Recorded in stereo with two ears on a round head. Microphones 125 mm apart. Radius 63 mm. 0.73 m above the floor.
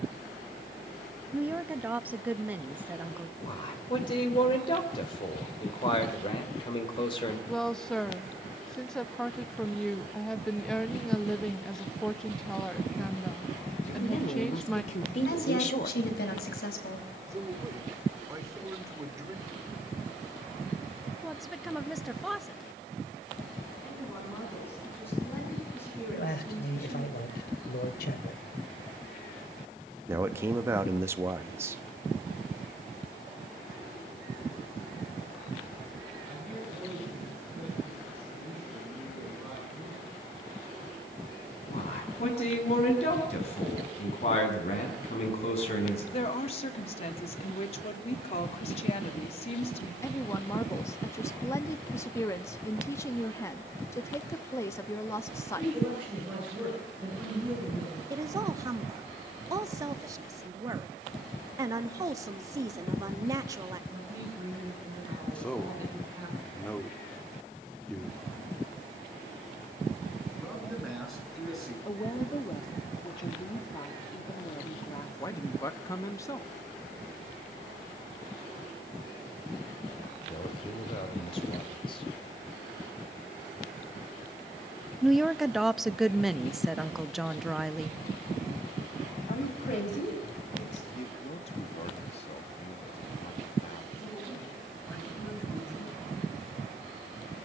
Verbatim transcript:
New York adopts a good many, said Uncle. What do you want a doctor for? Inquired the rat, coming closer and Well, sir, since I parted from you, I have been earning a living as a fortune teller at Camden, and have Memory changed must be my As conveniently yet, short. she had been unsuccessful. For a week, I fell into a dream. What's become of Mister Fawcett? Everyone wonders if your splendid You experience asked me if I met Lord Chetwynd. Now it came about in this wise. I hear tales of his presence at the station near your last visit. Why, what do you want a doctor for? Inquired the rat, coming closer and ex- There are circumstances in which what we call Christianity seems to Everyone marvels at your splendid perseverance in teaching your hand to take the place of your lost sight. Recollection of life's work and unyielding will. It is all humbug, all selfishness and worry, an unwholesome season of unnatural act. Now please remain in the house So, all that you can. no, you. From the mast to the sea. Aware of the risk which a rude buck even rarely grasps. Why didn't Buck come himself? Now it came about in this wise. New York adopts a good many, said Uncle John dryly. Are you crazy? It won't regard itself merely as a market value. For a week, I fell into a dream.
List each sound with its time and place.
1.3 s a woman speaking: 15° right (ahead or behind), 0.5 m
3.4 s a man speaking: 35° left (ahead or behind), 2.5 m
7.5 s a woman speaking: 5° left (ahead or behind), 0.9 m
13.8 s a woman speaking: 50° left (ahead or behind), 2.5 m
15.2 s a woman speaking: 75° left (ahead or behind), 4.5 m
17.3 s a man speaking: 20° right (ahead or behind), 1.9 m
21.2 s a woman speaking: centre (ahead or behind), 0.6 m
23.8 s a woman speaking: 15° left (ahead or behind), 6 m
26.1 s a man speaking: 75° left (ahead or behind), 2.5 m
30.1 s a man speaking: 20° right (ahead or behind), 1.0 m
36.3 s a man speaking: 5° left (ahead or behind), 8.5 m
41.7 s a man speaking: 45° left (ahead or behind), 6 m
46.1 s a woman speaking: 45° left (ahead or behind), 1.9 m
50.0 s a woman speaking: 20° left (ahead or behind), 0.8 m
55.6 s a man speaking: 10° right (ahead or behind), 10 m
58.1 s a woman speaking: 25° right (ahead or behind), 1.1 m
63.9 s a woman speaking: 20° right (ahead or behind), 10 m
65.3 s a man speaking: 10° left (ahead or behind), 1.4 m
70.4 s a man speaking: centre (ahead or behind), 8 m
71.8 s a woman speaking: 30° left (ahead or behind), 1.3 m
75.2 s a man speaking: 20° left (ahead or behind), 0.9 m
80.3 s a man speaking: 35° left (ahead or behind), 3.5 m
85.0 s a woman speaking: centre (ahead or behind), 0.5 m
89.3 s a woman speaking: 50° left (ahead or behind), 4 m
91.0 s a man speaking: 45° left (ahead or behind), 1.2 m
94.0 s a man speaking: 20° left (ahead or behind), 5.5 m